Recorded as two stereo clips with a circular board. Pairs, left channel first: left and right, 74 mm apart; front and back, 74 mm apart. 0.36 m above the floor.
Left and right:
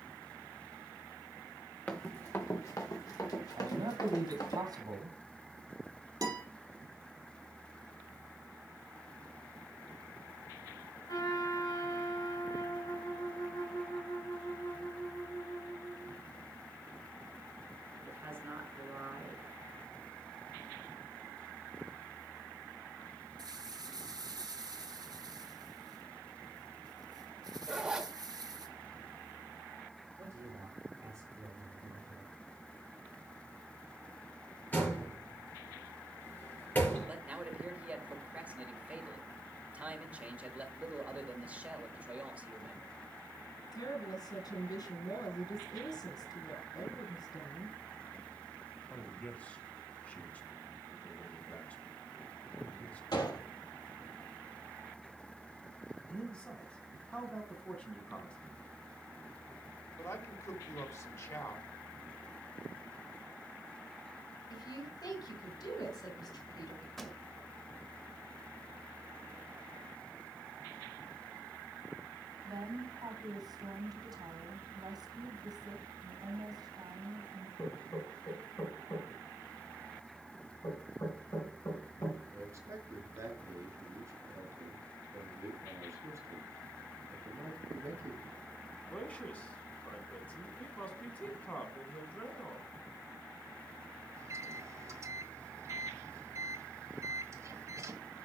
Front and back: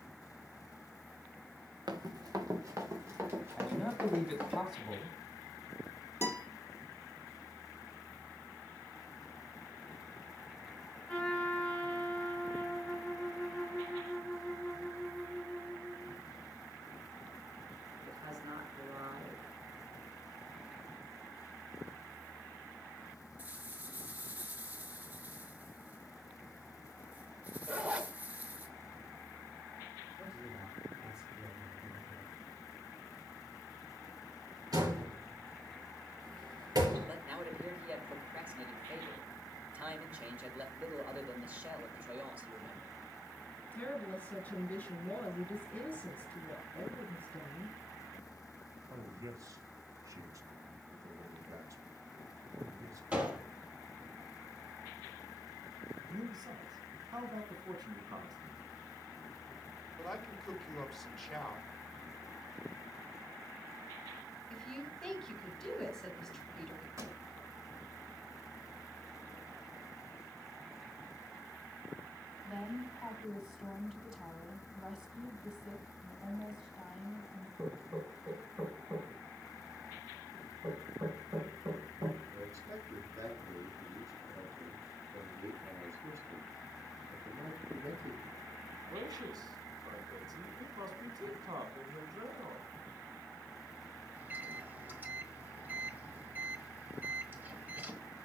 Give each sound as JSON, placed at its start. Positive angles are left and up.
{"t": 1.9, "sound": "running footsteps", "azimuth_deg": 160, "distance_m": 1.7}
{"t": 3.6, "sound": "a man speaking", "azimuth_deg": -95, "distance_m": 3.0}
{"t": 6.2, "sound": "a guitar", "azimuth_deg": -125, "distance_m": 5.0}
{"t": 11.1, "sound": "a trumpet", "azimuth_deg": 75, "distance_m": 2.5}
{"t": 18.0, "sound": "a woman speaking", "azimuth_deg": -150, "distance_m": 3.5}
{"t": 23.4, "sound": "a rattle", "azimuth_deg": -115, "distance_m": 2.0}
{"t": 27.7, "sound": "a zipper", "azimuth_deg": -145, "distance_m": 1.5}
{"t": 30.2, "sound": "a man speaking", "azimuth_deg": -105, "distance_m": 2.0}
{"t": 34.7, "sound": "a door slam", "azimuth_deg": 155, "distance_m": 4.5}
{"t": 37.1, "sound": "a man speaking", "azimuth_deg": -135, "distance_m": 1.4}
{"t": 43.7, "sound": "a woman speaking", "azimuth_deg": 70, "distance_m": 3.0}
{"t": 48.9, "sound": "a man speaking", "azimuth_deg": 155, "distance_m": 1.8}
{"t": 53.1, "sound": "a gunshot", "azimuth_deg": 110, "distance_m": 2.0}
{"t": 56.1, "sound": "a man speaking", "azimuth_deg": 165, "distance_m": 2.5}
{"t": 60.0, "sound": "a man speaking", "azimuth_deg": 85, "distance_m": 1.4}
{"t": 64.5, "sound": "a woman speaking", "azimuth_deg": 80, "distance_m": 2.5}
{"t": 67.0, "sound": "a pop", "azimuth_deg": 175, "distance_m": 1.7}
{"t": 72.5, "sound": "a woman speaking", "azimuth_deg": -95, "distance_m": 3.0}
{"t": 77.6, "sound": "knocking", "azimuth_deg": 130, "distance_m": 5.0}
{"t": 82.3, "sound": "a man speaking", "azimuth_deg": -140, "distance_m": 5.0}
{"t": 88.9, "sound": "a man speaking", "azimuth_deg": 160, "distance_m": 3.0}
{"t": 94.2, "sound": "a microwave", "azimuth_deg": -120, "distance_m": 1.3}